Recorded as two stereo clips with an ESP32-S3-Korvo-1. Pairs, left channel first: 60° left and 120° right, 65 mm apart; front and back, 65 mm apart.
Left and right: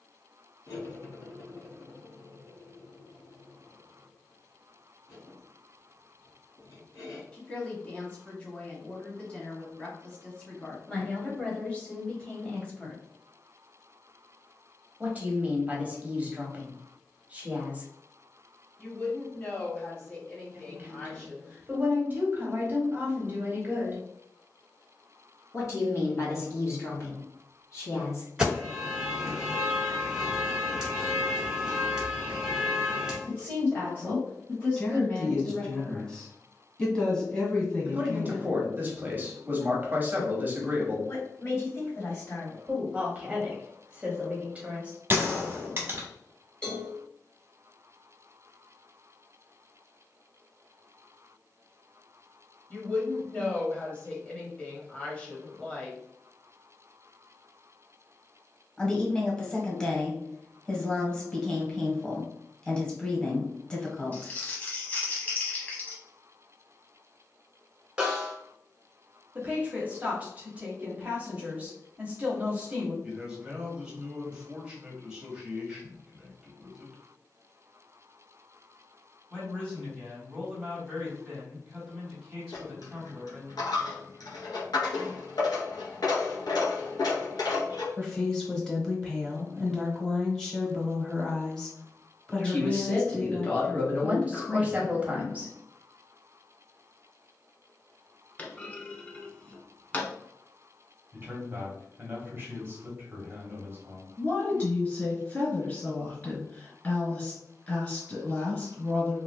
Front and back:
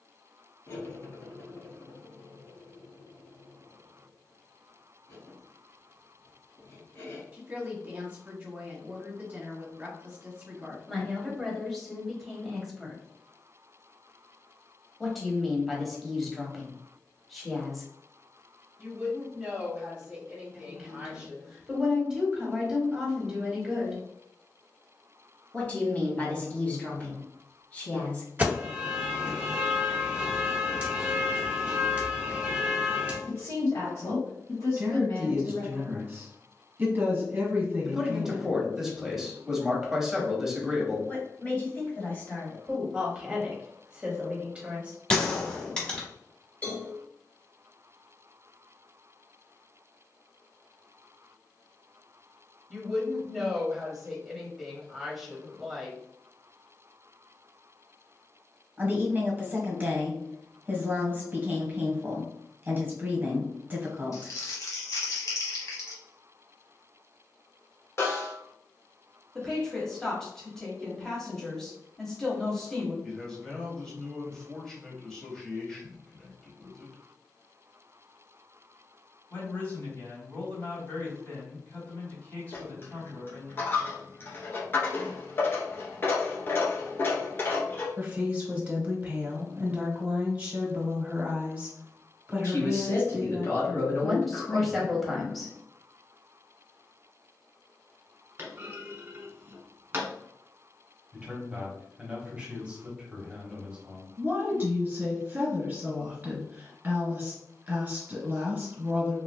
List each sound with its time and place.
0.7 s cutlery clinking: 40° left, 1.9 m
7.3 s a woman speaking: 125° left, 1.6 m
10.9 s a woman speaking: 90° left, 1.3 m
15.0 s a woman speaking: 85° right, 1.0 m
18.8 s a woman speaking: 110° left, 1.8 m
20.5 s a woman speaking: 105° right, 1.4 m
25.5 s a woman speaking: 55° left, 1.6 m
28.4 s an alarm: straight behind, 1.7 m
33.3 s a woman speaking: 20° left, 1.5 m
34.8 s a man speaking: 130° left, 1.5 m
37.9 s a man speaking: 105° right, 1.0 m
41.1 s a woman speaking: 45° left, 2.0 m
42.7 s a woman speaking: 140° right, 1.2 m
45.1 s a gunshot: 75° right, 1.0 m
46.6 s a cowbell: straight ahead, 1.3 m
52.7 s a woman speaking: 95° left, 0.9 m
58.8 s a woman speaking: 130° left, 1.2 m
64.1 s crumpling: straight ahead, 1.1 m
68.0 s a snare drum: 45° right, 1.1 m
69.3 s a woman speaking: 75° right, 1.1 m
73.0 s a man speaking: 70° right, 1.0 m
79.3 s a man speaking: 15° right, 1.8 m
82.5 s a dropped coin: 55° left, 1.3 m
88.0 s a woman speaking: 135° left, 1.1 m
92.4 s a man speaking: 5° right, 1.4 m
94.0 s a woman speaking: 90° right, 1.0 m
98.4 s a clunk: 125° left, 0.8 m
101.1 s a man speaking: 120° right, 1.3 m
104.2 s a woman speaking: 120° left, 2.0 m